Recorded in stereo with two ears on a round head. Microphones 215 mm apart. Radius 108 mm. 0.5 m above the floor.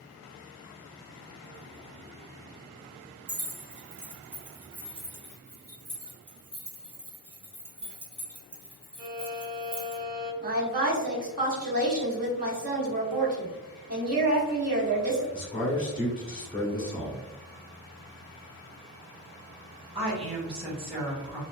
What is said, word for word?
My advice and expostulations with my sons were aborted, and year after year their discipline. The squire stooped to spread the psalm. I am, said Sarah,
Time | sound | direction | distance
3.3 | keys jangling | 25° right (ahead or behind) | 1.9 m
9.0 | a violin | 35° right (ahead or behind) | 1.0 m
10.4 | a woman speaking | 35° right (ahead or behind) | 1.4 m
15.3 | a man speaking | 20° left (ahead or behind) | 1.2 m
19.9 | a woman speaking | 25° right (ahead or behind) | 1.4 m